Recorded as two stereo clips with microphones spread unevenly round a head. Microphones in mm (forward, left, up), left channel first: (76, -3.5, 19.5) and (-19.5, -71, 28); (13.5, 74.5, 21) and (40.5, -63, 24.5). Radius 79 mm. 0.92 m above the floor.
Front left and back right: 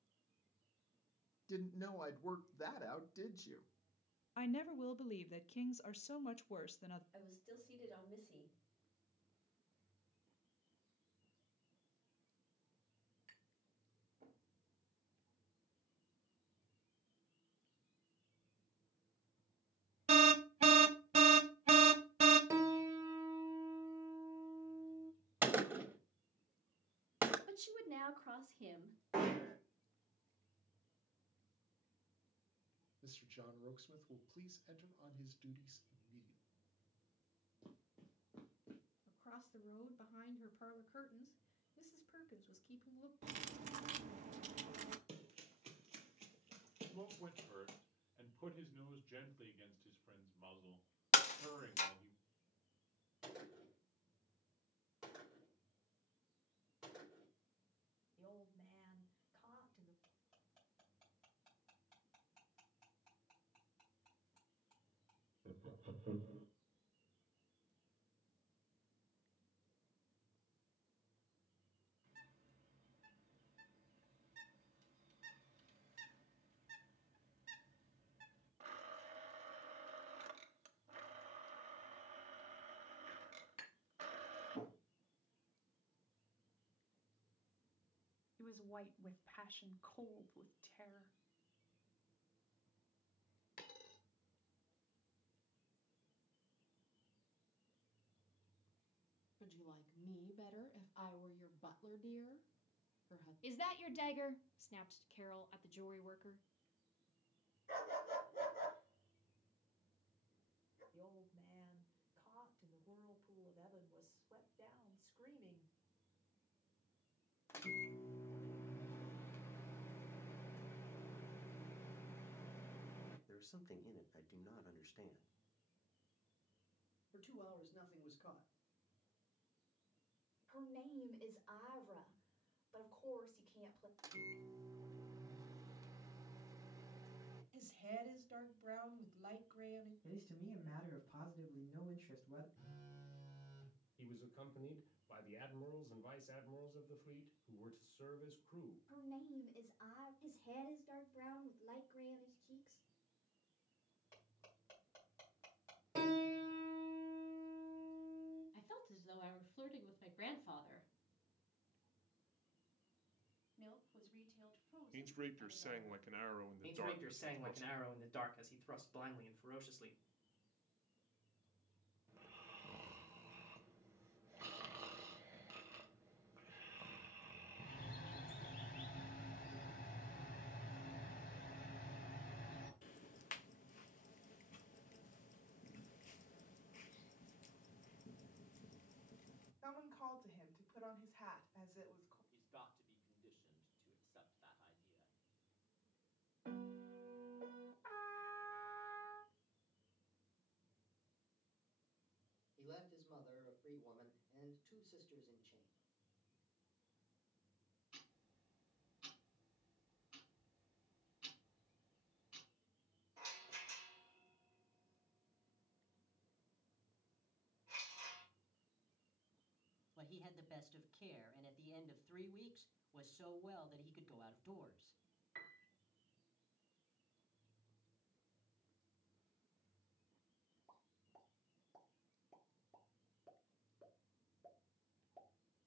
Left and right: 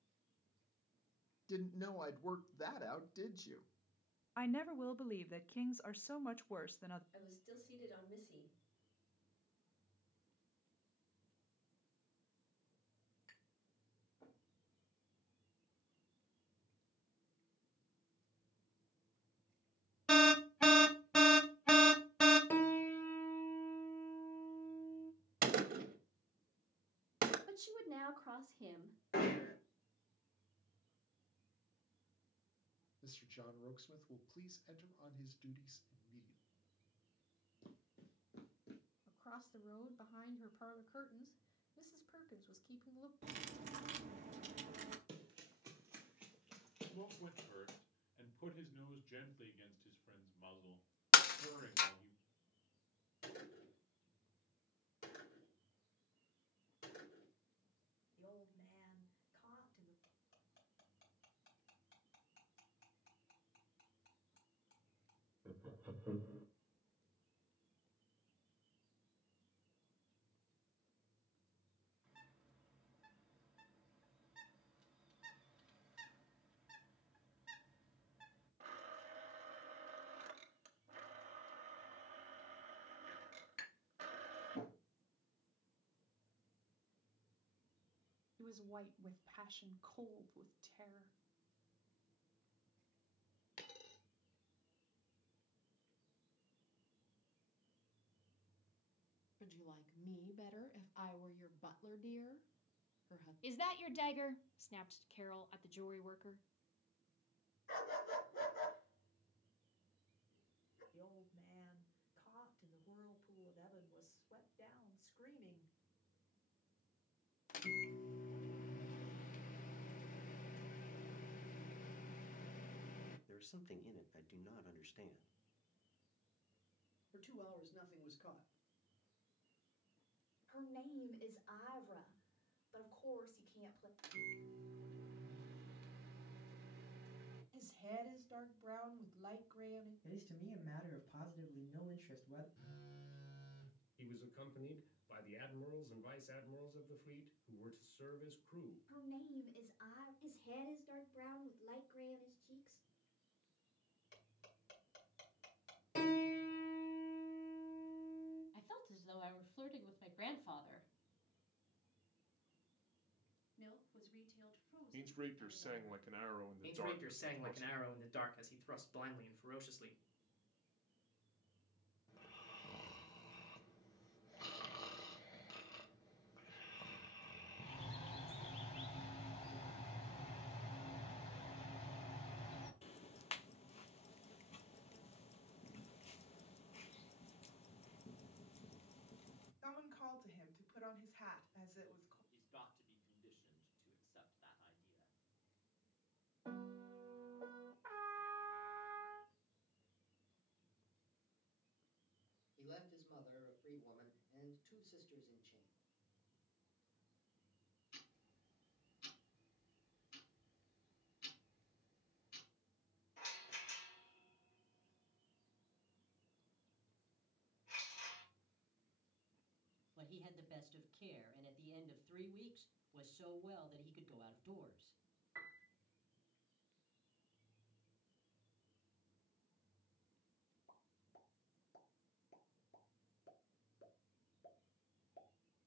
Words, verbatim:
Didn't know I'd worked that out, did you? I never will believe that kings are so much worse than others. I was still seated on Missy. But she would now cross him. Mister John Rokesmith will please enter on his duties immediately. Across the road, behind her parlor curtains, Missus Perkins was keeping look. Smoke went first and put his nose gently against his friend's muzzle, purring while he... The old man coughed in the... He was white with passion, cold with terror. Would you like me better if I were your butler, dear? Her husband. Is that your dagger? Snapped Carol at the jewelry worker. The old man, caught in the whirlpool of Evan, was swept down, screaming. There is something in it I do not understand. For two hours, nothing was caught. Her name is Ivra, but of course you can't play. His head is dark brown with light gray on it. It is to me a matter of positively no interest whether... He was accompanied by the admirals and vice admirals of the fleet who were to serve as crew. Her name is Ivra. His head is dark brown with light gray on his cheeks. I felt as though I were flirting with my grandfather. Milk was retailed frozen. Ainge Rapier sang like an arrow in the Ainge dark. Ainge Rapier sang like an arrow in the dark as he thrust blindly and ferociously. Someone called to him to put on his hat as it was cold. He's got to be conditioned to accept that idea. He left his mother, a free woman, and two sisters in chains. But he had the best of care, and at the end of three weeks was so well that he could go out of doors.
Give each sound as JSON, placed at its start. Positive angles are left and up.
{"t": 1.5, "sound": "a woman speaking", "azimuth_deg": 65, "distance_m": 0.9}
{"t": 4.4, "sound": "a woman speaking", "azimuth_deg": 25, "distance_m": 0.6}
{"t": 7.1, "sound": "a woman speaking", "azimuth_deg": 125, "distance_m": 4.5}
{"t": 13.3, "sound": "tapping", "azimuth_deg": 170, "distance_m": 2.0}
{"t": 20.1, "sound": "an alarm", "azimuth_deg": -175, "distance_m": 0.9}
{"t": 22.5, "sound": "a piano", "azimuth_deg": 160, "distance_m": 0.6}
{"t": 25.4, "sound": "a gunshot", "azimuth_deg": -70, "distance_m": 1.2}
{"t": 27.5, "sound": "a woman speaking", "azimuth_deg": -145, "distance_m": 1.5}
{"t": 29.1, "sound": "hammering", "azimuth_deg": 125, "distance_m": 2.5}
{"t": 33.0, "sound": "a man speaking", "azimuth_deg": 160, "distance_m": 1.4}
{"t": 37.6, "sound": "footsteps", "azimuth_deg": 135, "distance_m": 1.7}
{"t": 39.1, "sound": "a woman speaking", "azimuth_deg": 45, "distance_m": 1.3}
{"t": 43.2, "sound": "cutlery clinking", "azimuth_deg": -125, "distance_m": 0.6}
{"t": 45.1, "sound": "running footsteps", "azimuth_deg": -130, "distance_m": 1.5}
{"t": 46.9, "sound": "a man speaking", "azimuth_deg": 140, "distance_m": 2.0}
{"t": 51.1, "sound": "breaking glass", "azimuth_deg": 80, "distance_m": 0.6}
{"t": 53.2, "sound": "a gunshot", "azimuth_deg": 130, "distance_m": 3.5}
{"t": 58.2, "sound": "a woman speaking", "azimuth_deg": 130, "distance_m": 4.5}
{"t": 60.0, "sound": "cutlery clinking", "azimuth_deg": 125, "distance_m": 4.0}
{"t": 65.5, "sound": "laughter", "azimuth_deg": -155, "distance_m": 1.6}
{"t": 72.0, "sound": "a bird", "azimuth_deg": -165, "distance_m": 1.5}
{"t": 78.6, "sound": "a blender", "azimuth_deg": -125, "distance_m": 0.9}
{"t": 83.6, "sound": "tapping", "azimuth_deg": 95, "distance_m": 1.7}
{"t": 88.4, "sound": "a woman speaking", "azimuth_deg": -30, "distance_m": 1.2}
{"t": 93.6, "sound": "a dropped coin", "azimuth_deg": 65, "distance_m": 1.4}
{"t": 99.4, "sound": "a woman speaking", "azimuth_deg": 75, "distance_m": 1.1}
{"t": 103.4, "sound": "a woman speaking", "azimuth_deg": 60, "distance_m": 0.7}
{"t": 107.7, "sound": "a dog barking", "azimuth_deg": 80, "distance_m": 3.0}
{"t": 110.9, "sound": "a woman speaking", "azimuth_deg": 145, "distance_m": 3.0}
{"t": 117.5, "sound": "a microwave", "azimuth_deg": 105, "distance_m": 0.6}
{"t": 123.3, "sound": "a man speaking", "azimuth_deg": 90, "distance_m": 0.9}
{"t": 127.1, "sound": "a man speaking", "azimuth_deg": 70, "distance_m": 1.8}
{"t": 130.5, "sound": "a woman speaking", "azimuth_deg": 125, "distance_m": 4.5}
{"t": 134.0, "sound": "a microwave", "azimuth_deg": -80, "distance_m": 0.9}
{"t": 137.5, "sound": "a woman speaking", "azimuth_deg": -145, "distance_m": 1.9}
{"t": 140.0, "sound": "a man speaking", "azimuth_deg": 140, "distance_m": 3.5}
{"t": 142.6, "sound": "a phone buzzing", "azimuth_deg": 110, "distance_m": 2.5}
{"t": 144.0, "sound": "a man speaking", "azimuth_deg": 90, "distance_m": 3.0}
{"t": 148.9, "sound": "a woman speaking", "azimuth_deg": 100, "distance_m": 3.0}
{"t": 150.2, "sound": "a woman speaking", "azimuth_deg": 80, "distance_m": 2.0}
{"t": 154.1, "sound": "cutlery clinking", "azimuth_deg": 110, "distance_m": 4.0}
{"t": 155.9, "sound": "a piano", "azimuth_deg": 145, "distance_m": 3.0}
{"t": 158.5, "sound": "a woman speaking", "azimuth_deg": 65, "distance_m": 1.9}
{"t": 163.6, "sound": "a woman speaking", "azimuth_deg": 120, "distance_m": 4.5}
{"t": 164.9, "sound": "a man speaking", "azimuth_deg": -135, "distance_m": 0.9}
{"t": 166.6, "sound": "a man speaking", "azimuth_deg": 115, "distance_m": 2.0}
{"t": 172.1, "sound": "snoring", "azimuth_deg": 150, "distance_m": 1.0}
{"t": 177.6, "sound": "a bird", "azimuth_deg": 55, "distance_m": 1.5}
{"t": 182.8, "sound": "ticking", "azimuth_deg": 55, "distance_m": 0.5}
{"t": 189.6, "sound": "a woman speaking", "azimuth_deg": 110, "distance_m": 4.5}
{"t": 192.3, "sound": "a man speaking", "azimuth_deg": 135, "distance_m": 3.0}
{"t": 196.4, "sound": "a piano", "azimuth_deg": -145, "distance_m": 0.9}
{"t": 197.8, "sound": "a trumpet", "azimuth_deg": -25, "distance_m": 0.8}
{"t": 202.6, "sound": "a man speaking", "azimuth_deg": 120, "distance_m": 4.0}
{"t": 207.9, "sound": "ticking", "azimuth_deg": 130, "distance_m": 4.0}
{"t": 213.2, "sound": "a rattle", "azimuth_deg": 145, "distance_m": 2.5}
{"t": 220.0, "sound": "a man speaking", "azimuth_deg": -55, "distance_m": 1.4}
{"t": 225.3, "sound": "a piano", "azimuth_deg": -150, "distance_m": 1.4}
{"t": 230.7, "sound": "a pop", "azimuth_deg": 125, "distance_m": 1.7}